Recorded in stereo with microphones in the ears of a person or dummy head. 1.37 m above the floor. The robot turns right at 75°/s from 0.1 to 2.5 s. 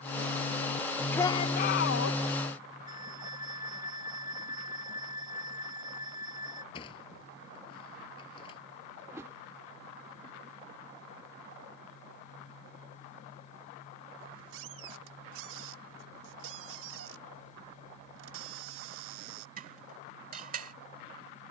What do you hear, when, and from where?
1.1 s a shout: 5° left; by 2.2 s 85° left
2.9 s a flute: 25° right (ahead or behind)
6.7 s a sliding door: 30° left (ahead or behind)
9.1 s a whoosh: 10° right (ahead or behind)
14.2 s a squeak: 80° right
19.6 s dishes clattering: 50° right (ahead or behind)